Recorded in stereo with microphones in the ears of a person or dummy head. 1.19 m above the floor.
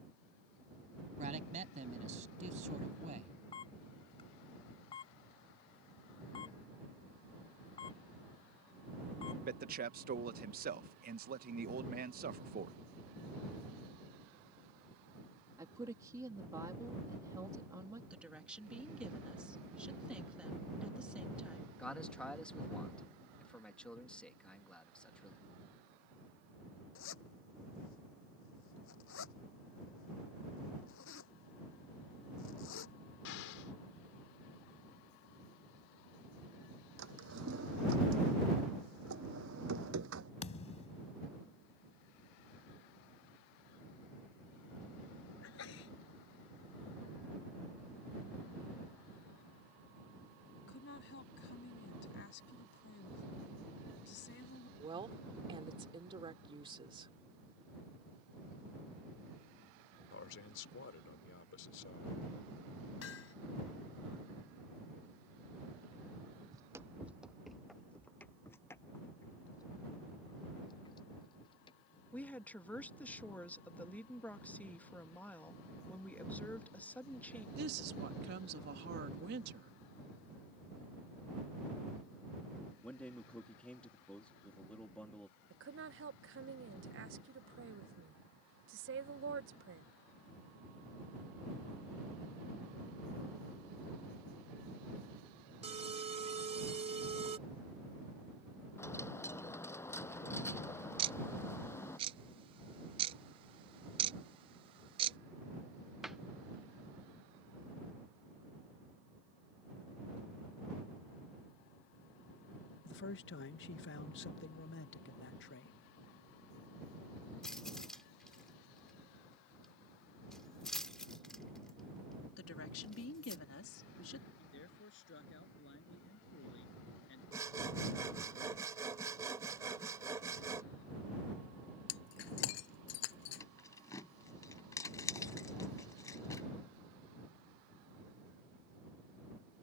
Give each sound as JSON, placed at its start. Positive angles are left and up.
{"t": 1.2, "sound": "a man speaking", "side_deg": -40}
{"t": 3.5, "sound": "a camera shutter", "side_deg": 35}
{"t": 9.5, "sound": "a man speaking", "side_deg": -45}
{"t": 15.6, "sound": "a woman speaking", "side_deg": -20}
{"t": 18.1, "sound": "a woman speaking", "side_deg": -5}
{"t": 21.8, "sound": "a man speaking", "side_deg": 5}
{"t": 26.9, "sound": "a zipper", "side_deg": 75}
{"t": 33.2, "sound": "an explosion", "side_deg": 75}
{"t": 37.0, "sound": "a drawer", "side_deg": -85}
{"t": 40.4, "sound": "a thud", "side_deg": 40}
{"t": 45.4, "sound": "a sneeze", "side_deg": 75}
{"t": 50.6, "sound": "a woman speaking", "side_deg": 65}
{"t": 54.8, "sound": "a woman speaking", "side_deg": -25}
{"t": 60.1, "sound": "a man speaking", "side_deg": 70}
{"t": 63.0, "sound": "hammering", "side_deg": 80}
{"t": 66.5, "sound": "running footsteps", "side_deg": -20}
{"t": 72.1, "sound": "a woman speaking", "side_deg": 10}
{"t": 77.6, "sound": "a woman speaking", "side_deg": -60}
{"t": 82.8, "sound": "a man speaking", "side_deg": 10}
{"t": 85.5, "sound": "a woman speaking", "side_deg": -60}
{"t": 95.6, "sound": "an alarm", "side_deg": -30}
{"t": 98.8, "sound": "a dropped coin", "side_deg": 15}
{"t": 101.0, "sound": "ticking", "side_deg": -30}
{"t": 106.0, "sound": "a cupboard door", "side_deg": 0}
{"t": 112.8, "sound": "a man speaking", "side_deg": 65}
{"t": 117.4, "sound": "keys jangling", "side_deg": 5}
{"t": 122.4, "sound": "a woman speaking", "side_deg": 75}
{"t": 124.4, "sound": "a man speaking", "side_deg": 70}
{"t": 127.3, "sound": "sawing", "side_deg": -20}
{"t": 131.9, "sound": "breaking glass", "side_deg": 70}
{"t": 133.4, "sound": "keys jangling", "side_deg": 20}